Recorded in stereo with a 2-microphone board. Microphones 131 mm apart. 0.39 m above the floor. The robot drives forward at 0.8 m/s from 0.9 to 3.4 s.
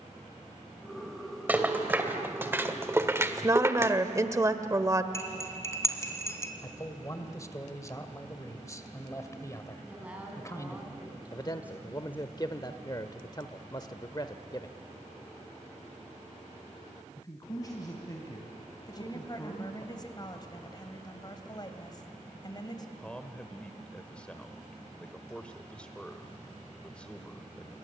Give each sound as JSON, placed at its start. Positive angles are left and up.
{"t": 1.5, "sound": "a rattle", "side_deg": -15, "distance_m": 2.5}
{"t": 3.3, "sound": "a woman speaking", "side_deg": -25, "distance_m": 1.2}
{"t": 5.1, "sound": "cutlery clinking", "side_deg": 20, "distance_m": 2.0}
{"t": 6.6, "sound": "a man speaking", "side_deg": 25, "distance_m": 2.0}
{"t": 9.8, "sound": "a woman speaking", "side_deg": -10, "distance_m": 4.0}
{"t": 11.3, "sound": "a man speaking", "side_deg": 30, "distance_m": 0.9}
{"t": 17.1, "sound": "a man speaking", "side_deg": 30, "distance_m": 2.0}
{"t": 18.9, "sound": "a woman speaking", "side_deg": 35, "distance_m": 2.5}
{"t": 23.0, "sound": "a man speaking", "side_deg": 10, "distance_m": 1.2}